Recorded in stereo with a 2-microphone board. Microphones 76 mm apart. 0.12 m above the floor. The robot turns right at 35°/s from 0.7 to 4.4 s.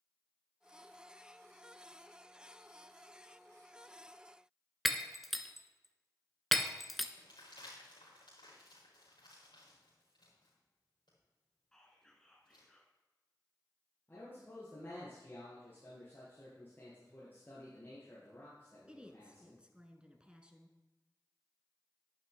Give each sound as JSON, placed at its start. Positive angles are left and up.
{"t": 4.8, "sound": "breaking glass", "side_deg": 0, "distance_m": 0.6}
{"t": 7.2, "sound": "crumpling", "side_deg": 85, "distance_m": 5.0}
{"t": 11.7, "sound": "whispering", "side_deg": 5, "distance_m": 1.1}
{"t": 14.1, "sound": "a man speaking", "side_deg": 30, "distance_m": 3.0}
{"t": 18.9, "sound": "a woman speaking", "side_deg": -15, "distance_m": 1.1}